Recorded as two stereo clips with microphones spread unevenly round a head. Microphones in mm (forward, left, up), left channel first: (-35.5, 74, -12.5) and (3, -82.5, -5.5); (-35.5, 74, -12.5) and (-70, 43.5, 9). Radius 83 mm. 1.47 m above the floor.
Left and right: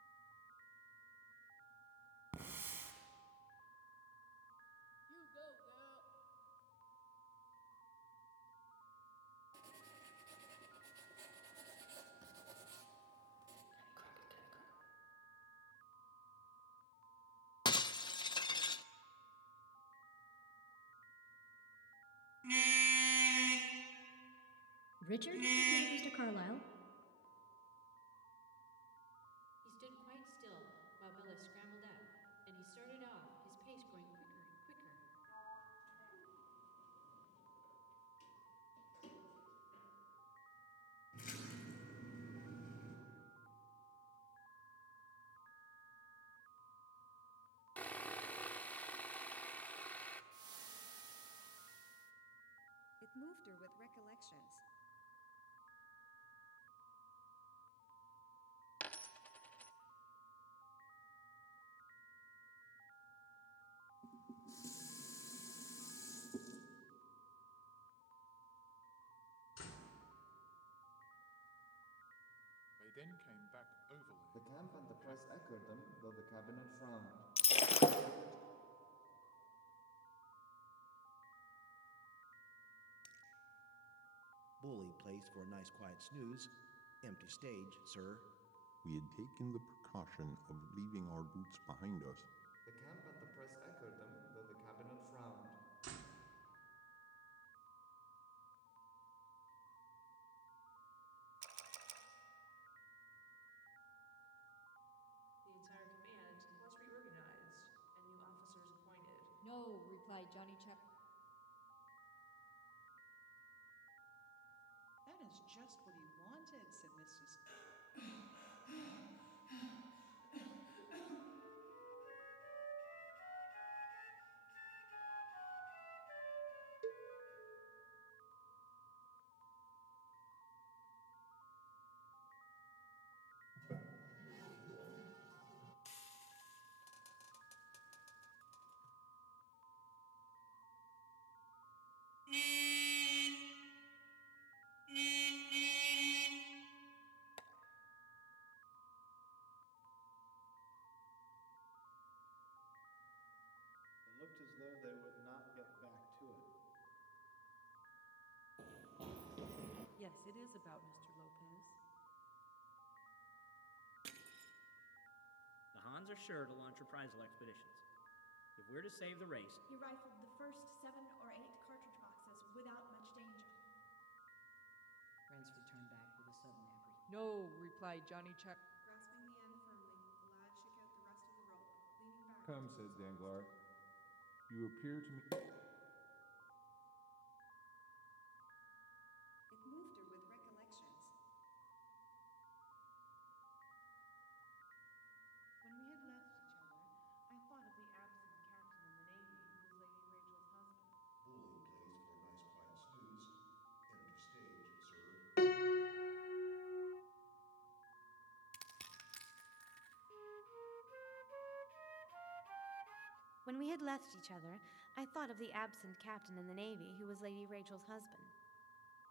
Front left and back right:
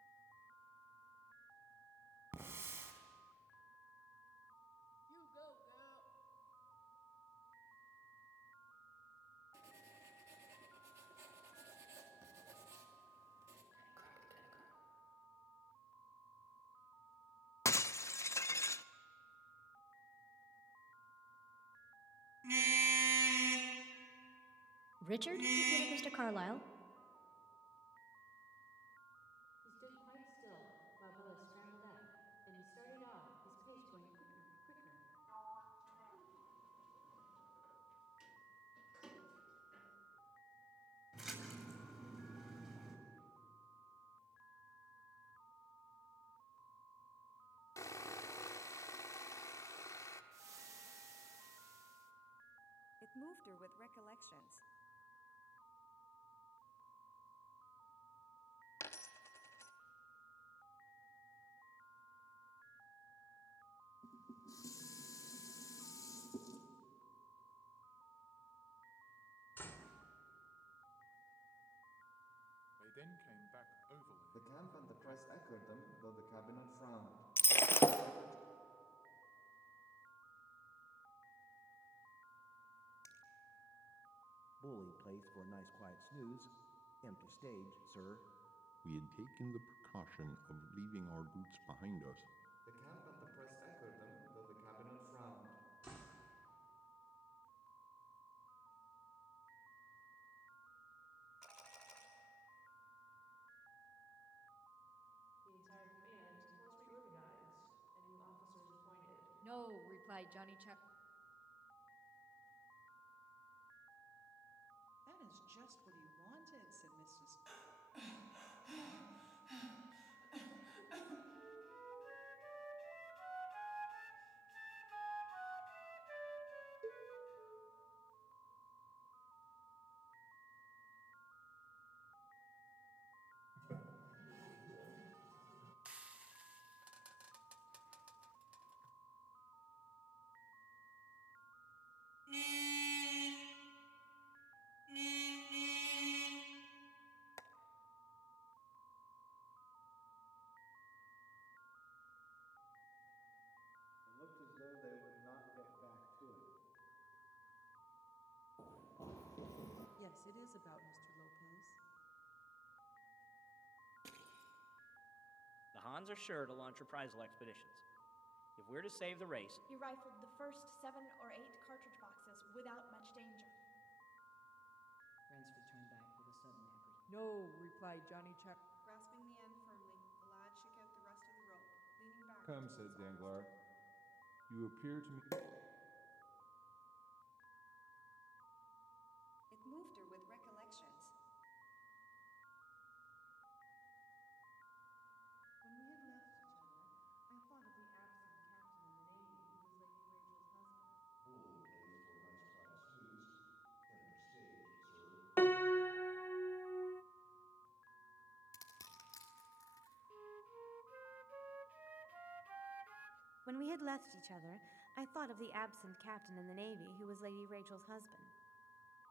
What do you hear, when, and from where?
2.3 s a hiss: 155° right, 4.5 m
5.1 s a child speaking: 35° left, 1.9 m
9.5 s writing: 145° right, 3.5 m
13.7 s whispering: 135° right, 7.5 m
17.6 s breaking glass: 55° left, 0.6 m
22.4 s a car horn: 155° right, 6.5 m
25.0 s a woman speaking: 135° left, 1.8 m
29.6 s a woman speaking: 30° right, 5 m
35.3 s a sliding door: 150° left, 3 m
41.1 s a splash: 145° left, 8 m
47.8 s sawing: 25° left, 1.2 m
50.3 s frying: 145° right, 2.5 m
53.0 s a woman speaking: 70° left, 0.8 m
58.8 s a dropped coin: 25° left, 0.9 m
64.0 s dishes clattering: 30° left, 2.5 m
69.6 s a door slam: 95° left, 4 m
72.8 s a man speaking: 165° right, 1.3 m
74.3 s a man speaking: 40° left, 2.5 m
77.4 s breaking glass: 85° left, 1.7 m
83.0 s a finger snap: 40° left, 4 m
84.6 s a man speaking: 35° right, 0.8 m
88.8 s a man speaking: 145° right, 0.6 m
92.7 s a man speaking: 165° right, 4.5 m
95.8 s a door slam: 70° right, 3 m
101.4 s a camera shutter: 50° right, 4 m
105.5 s a woman speaking: 60° right, 5.5 m
109.4 s a woman speaking: 160° left, 1.9 m
115.1 s a woman speaking: 160° right, 3 m
117.5 s breathing: 140° left, 9 m
121.3 s a flute: 140° left, 5 m
126.8 s a cowbell: 90° right, 0.7 m
133.6 s a toilet flushing: 145° right, 1.1 m
135.8 s frying: 155° left, 1.9 m
142.3 s a car horn: 115° right, 4.5 m
147.4 s tapping: 55° left, 0.7 m
154.1 s a man speaking: 25° right, 3.5 m
158.6 s running footsteps: 40° right, 3 m; by 159.9 s 5° left, 2.5 m
160.0 s a woman speaking: 25° left, 1.6 m
164.1 s crushing: 95° right, 2.5 m
165.7 s a man speaking: 110° left, 1.0 m
169.7 s a woman speaking: 115° left, 3 m
175.3 s a man speaking: 110° right, 1.6 m
177.1 s a woman speaking: 10° left, 0.7 m
178.8 s a woman speaking: 110° left, 4 m
182.4 s a man speaking: straight behind, 1.0 m
185.3 s a pop: 40° left, 1.3 m
189.5 s a woman speaking: 125° left, 3.5 m
195.6 s a woman speaking: 20° left, 3.5 m
201.2 s a man speaking: 80° right, 8 m
205.4 s a piano: 100° left, 0.7 m
208.5 s crushing: 20° left, 2 m
210.1 s a flute: 155° right, 0.6 m
213.5 s a woman speaking: 165° right, 0.7 m